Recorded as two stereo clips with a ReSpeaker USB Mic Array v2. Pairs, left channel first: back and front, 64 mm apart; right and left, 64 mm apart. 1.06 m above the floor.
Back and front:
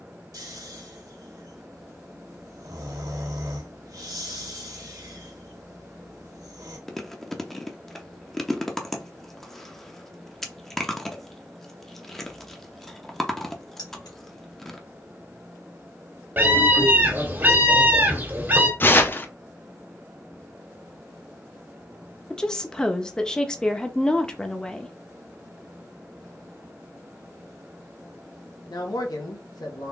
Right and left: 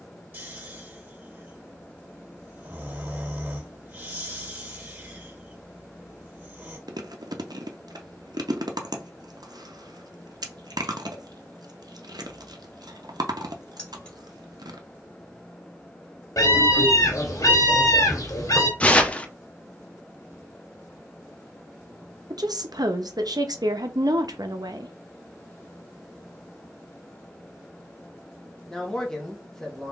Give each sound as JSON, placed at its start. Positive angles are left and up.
{"t": 0.3, "sound": "snoring", "azimuth_deg": 25, "distance_m": 1.4}
{"t": 6.9, "sound": "chewing", "azimuth_deg": 95, "distance_m": 0.7}
{"t": 13.8, "sound": "keys jangling", "azimuth_deg": -165, "distance_m": 2.0}
{"t": 16.4, "sound": "a scream", "azimuth_deg": -60, "distance_m": 1.7}
{"t": 18.8, "sound": "tearing paper", "azimuth_deg": -150, "distance_m": 0.5}
{"t": 22.3, "sound": "a woman speaking", "azimuth_deg": 100, "distance_m": 0.8}
{"t": 28.7, "sound": "a man speaking", "azimuth_deg": -175, "distance_m": 1.3}